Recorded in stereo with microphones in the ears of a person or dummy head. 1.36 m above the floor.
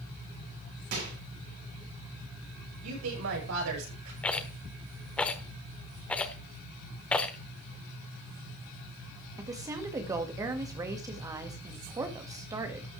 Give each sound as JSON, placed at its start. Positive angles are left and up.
{"t": 0.9, "sound": "a microwave", "side_deg": -55, "distance_m": 8.5}
{"t": 2.8, "sound": "a woman speaking", "side_deg": -70, "distance_m": 7.0}
{"t": 4.2, "sound": "a rattle", "side_deg": 10, "distance_m": 1.1}
{"t": 9.4, "sound": "a woman speaking", "side_deg": -15, "distance_m": 2.0}